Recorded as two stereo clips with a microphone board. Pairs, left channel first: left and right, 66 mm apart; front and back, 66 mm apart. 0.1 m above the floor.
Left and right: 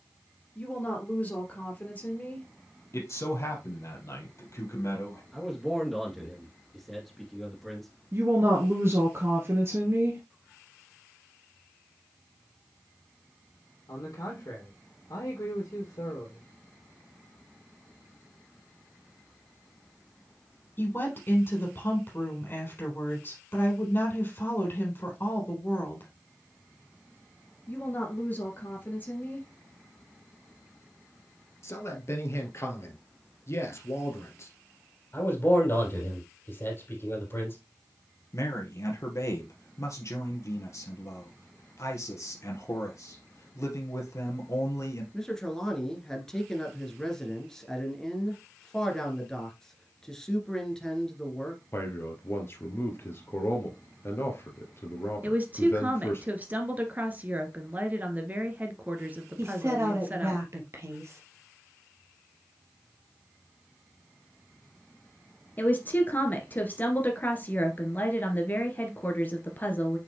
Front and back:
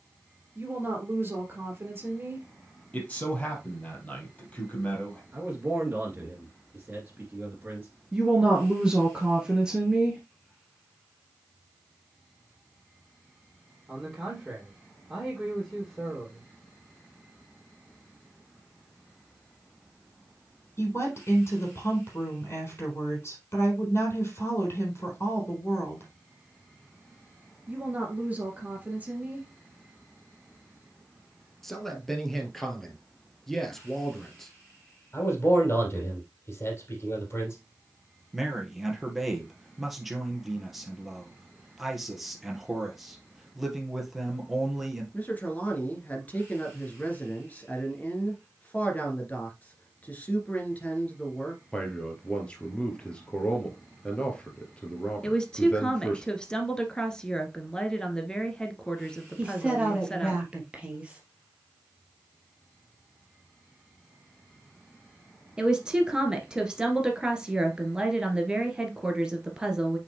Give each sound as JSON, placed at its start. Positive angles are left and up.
{"t": 0.6, "sound": "a woman speaking", "azimuth_deg": 145, "distance_m": 2.0}
{"t": 2.9, "sound": "a man speaking", "azimuth_deg": 60, "distance_m": 3.0}
{"t": 5.3, "sound": "a man speaking", "azimuth_deg": 175, "distance_m": 1.9}
{"t": 8.1, "sound": "a woman speaking", "azimuth_deg": -110, "distance_m": 1.5}
{"t": 13.9, "sound": "a man speaking", "azimuth_deg": 100, "distance_m": 2.5}
{"t": 20.8, "sound": "a woman speaking", "azimuth_deg": 40, "distance_m": 3.5}
{"t": 27.7, "sound": "a woman speaking", "azimuth_deg": 130, "distance_m": 1.6}
{"t": 31.6, "sound": "a man speaking", "azimuth_deg": 85, "distance_m": 1.8}
{"t": 35.1, "sound": "a man speaking", "azimuth_deg": 45, "distance_m": 3.5}
{"t": 38.3, "sound": "a man speaking", "azimuth_deg": 95, "distance_m": 2.0}
{"t": 45.1, "sound": "a man speaking", "azimuth_deg": 15, "distance_m": 1.8}
{"t": 51.7, "sound": "a man speaking", "azimuth_deg": 65, "distance_m": 2.0}
{"t": 55.2, "sound": "a woman speaking", "azimuth_deg": -65, "distance_m": 1.2}
{"t": 59.4, "sound": "a woman speaking", "azimuth_deg": -115, "distance_m": 2.5}
{"t": 65.6, "sound": "a woman speaking", "azimuth_deg": 115, "distance_m": 1.7}